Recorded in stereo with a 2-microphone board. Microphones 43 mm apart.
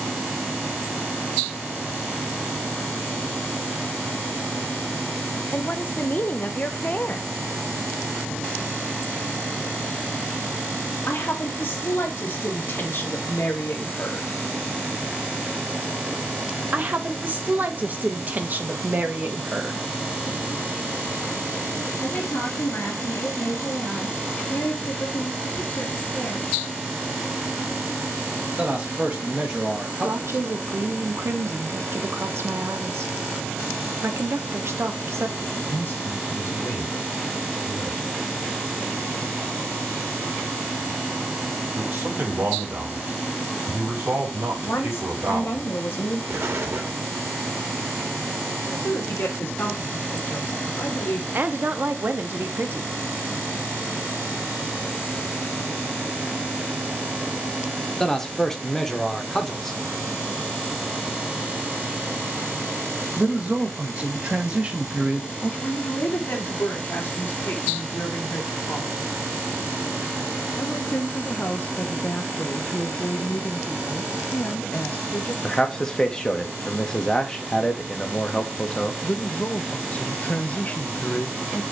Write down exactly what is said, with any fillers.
And what is the meaning of your prayer? I haven't the slightest intention of marrying her. I haven't the slightest intention of marrying her. As they talked and laughed and both made her laugh, Mary stood looking super scared. Let us first measure our blotches of green and crimson drifted across my eyes. My conductor stopped suddenly. There was something wrong with Alma. He resolved not to Once, keep her about. And then there was me. As soon as he gets his confidence, I believe. Anne did not like women to be pretty. Let us first measure our cudgels. Little zoophytes in the transition period. And when the women then to work, asking to take and observing her to follow. I will send to the house for the back way to avoid meeting people and ask for. Perhaps his face showed it, for Missus Ashe added in a more helpful tone. Little zoophytes in the transition period.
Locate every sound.
5.5 s a woman speaking: 40° left (ahead or behind), 0.6 m
11.1 s a woman speaking: 60° left (ahead or behind), 1.2 m
16.7 s a woman speaking: 35° right (ahead or behind), 0.6 m
22.0 s a woman speaking: 75° left (ahead or behind), 2 m
28.6 s a man speaking: 35° right (ahead or behind), 0.8 m
30.0 s a woman speaking: 65° right (ahead or behind), 0.5 m
35.4 s a man speaking: 65° left (ahead or behind), 2 m
41.8 s a man speaking: 60° right (ahead or behind), 2 m
44.6 s a woman speaking: 65° left (ahead or behind), 1.4 m
46.3 s an explosion: 65° right (ahead or behind), 0.9 m
48.7 s a woman speaking: 75° left (ahead or behind), 1.8 m
51.3 s a woman speaking: 45° right (ahead or behind), 0.5 m
58.0 s a man speaking: 10° left (ahead or behind), 0.6 m
63.2 s a man speaking: 25° right (ahead or behind), 0.9 m
65.6 s a woman speaking: 65° left (ahead or behind), 1.9 m
70.6 s a woman speaking: 45° left (ahead or behind), 0.5 m
75.4 s a man speaking: 20° left (ahead or behind), 0.8 m
79.0 s a man speaking: 30° left (ahead or behind), 0.5 m